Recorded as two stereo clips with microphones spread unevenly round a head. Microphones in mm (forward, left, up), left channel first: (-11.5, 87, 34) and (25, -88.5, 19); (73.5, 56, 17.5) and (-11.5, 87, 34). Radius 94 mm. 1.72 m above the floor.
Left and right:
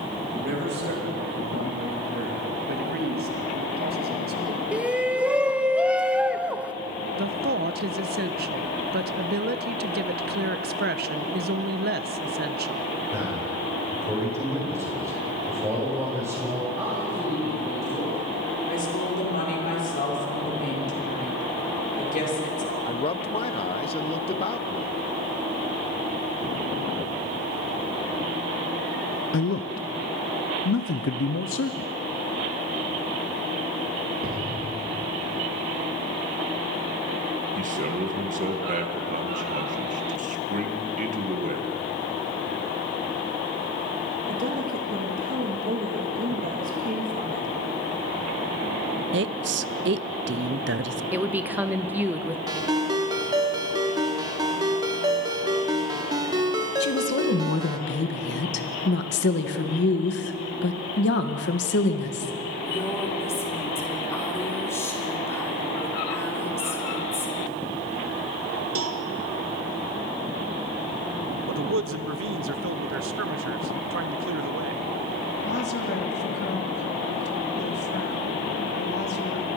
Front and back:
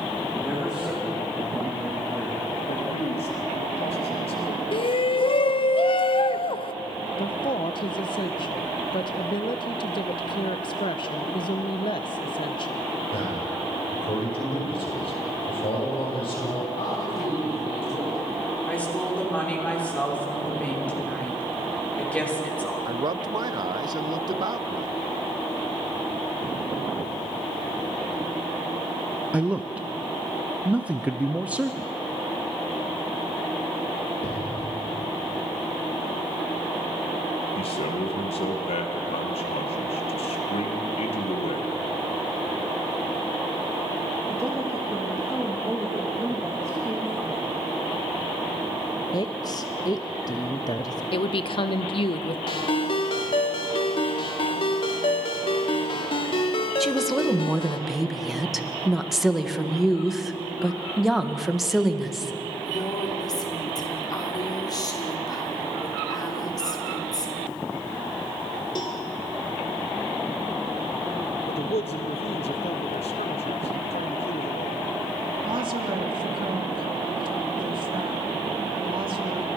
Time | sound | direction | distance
0.3 | a man speaking | 110° right | 10 m
2.7 | a man speaking | 40° right | 3 m
4.7 | a shout | 5° left | 1.0 m
7.1 | a woman speaking | 65° right | 0.8 m
13.1 | a man speaking | straight ahead | 9 m
16.8 | a man speaking | straight ahead | 9.5 m
18.7 | a woman speaking | 55° left | 6.5 m
22.9 | a man speaking | 155° left | 0.7 m
29.3 | a man speaking | 85° left | 0.9 m
34.2 | an explosion | 35° right | 2.5 m
37.5 | a man speaking | 30° right | 2 m
44.3 | a woman speaking | 125° right | 3 m
49.1 | a woman speaking | 90° right | 0.7 m
51.1 | a woman speaking | straight ahead | 1.1 m
52.5 | a ringtone | 10° right | 1.7 m
56.8 | a woman speaking | 75° left | 2 m
62.6 | a woman speaking | 25° left | 5.5 m
68.8 | a cowbell | 85° right | 1.7 m
71.5 | a man speaking | 60° right | 1.0 m
75.4 | a woman speaking | 135° left | 3 m